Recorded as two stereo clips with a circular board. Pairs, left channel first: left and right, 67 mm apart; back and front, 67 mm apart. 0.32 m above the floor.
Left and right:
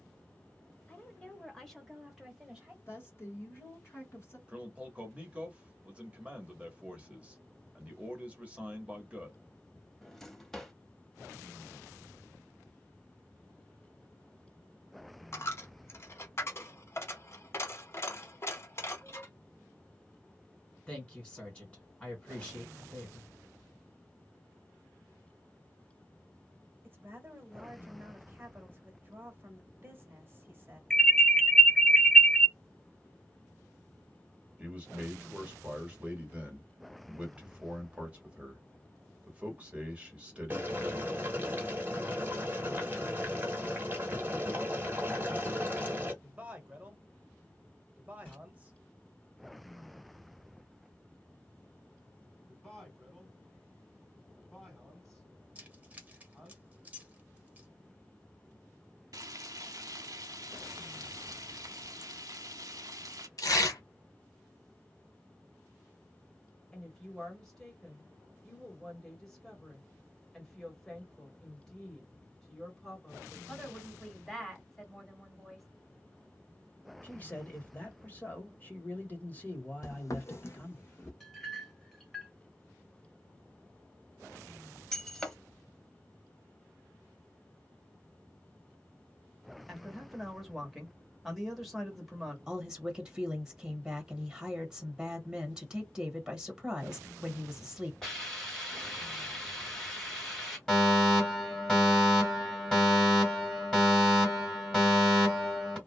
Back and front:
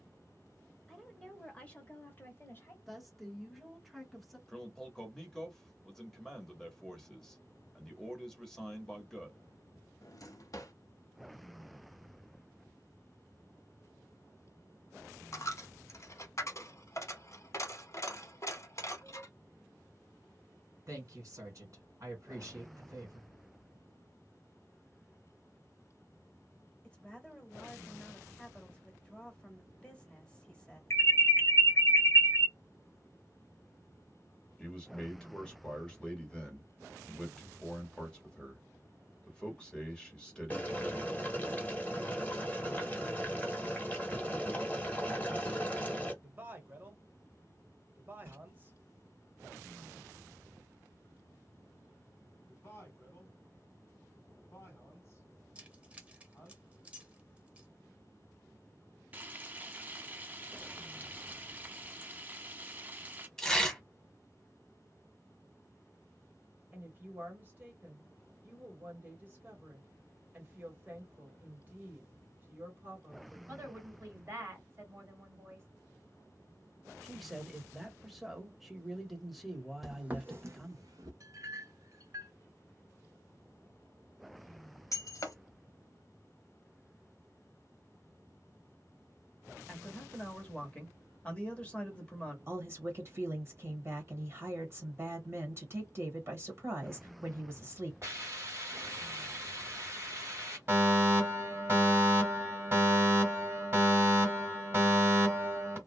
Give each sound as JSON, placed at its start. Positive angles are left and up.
{"t": 0.9, "sound": "a woman speaking", "azimuth_deg": 95, "distance_m": 1.0}
{"t": 2.9, "sound": "a woman speaking", "azimuth_deg": 90, "distance_m": 1.9}
{"t": 4.5, "sound": "a man speaking", "azimuth_deg": -110, "distance_m": 0.9}
{"t": 10.0, "sound": "a drawer", "azimuth_deg": 175, "distance_m": 0.6}
{"t": 15.3, "sound": "a dropped coin", "azimuth_deg": 140, "distance_m": 0.6}
{"t": 20.9, "sound": "a woman speaking", "azimuth_deg": 15, "distance_m": 1.7}
{"t": 26.8, "sound": "a woman speaking", "azimuth_deg": -115, "distance_m": 1.0}
{"t": 30.9, "sound": "an alarm", "azimuth_deg": 170, "distance_m": 0.7}
{"t": 34.6, "sound": "a man speaking", "azimuth_deg": -125, "distance_m": 1.2}
{"t": 40.5, "sound": "boiling", "azimuth_deg": -130, "distance_m": 1.0}
{"t": 46.2, "sound": "a man speaking", "azimuth_deg": -35, "distance_m": 1.0}
{"t": 48.2, "sound": "a splash", "azimuth_deg": 30, "distance_m": 1.7}
{"t": 52.5, "sound": "a man speaking", "azimuth_deg": 175, "distance_m": 1.7}
{"t": 55.5, "sound": "keys jangling", "azimuth_deg": -50, "distance_m": 0.7}
{"t": 59.1, "sound": "frying", "azimuth_deg": -65, "distance_m": 0.5}
{"t": 63.4, "sound": "tearing paper", "azimuth_deg": 100, "distance_m": 0.9}
{"t": 66.7, "sound": "a woman speaking", "azimuth_deg": 20, "distance_m": 1.3}
{"t": 73.5, "sound": "a woman speaking", "azimuth_deg": 10, "distance_m": 1.8}
{"t": 77.0, "sound": "a man speaking", "azimuth_deg": 90, "distance_m": 1.0}
{"t": 79.8, "sound": "footsteps", "azimuth_deg": 85, "distance_m": 0.5}
{"t": 81.2, "sound": "a clink", "azimuth_deg": 5, "distance_m": 1.2}
{"t": 84.9, "sound": "breaking glass", "azimuth_deg": 170, "distance_m": 0.7}
{"t": 89.7, "sound": "a man speaking", "azimuth_deg": -175, "distance_m": 0.9}
{"t": 92.5, "sound": "a woman speaking", "azimuth_deg": -15, "distance_m": 1.2}
{"t": 98.0, "sound": "a hiss", "azimuth_deg": 10, "distance_m": 2.0}
{"t": 100.7, "sound": "a fire alarm", "azimuth_deg": 20, "distance_m": 2.0}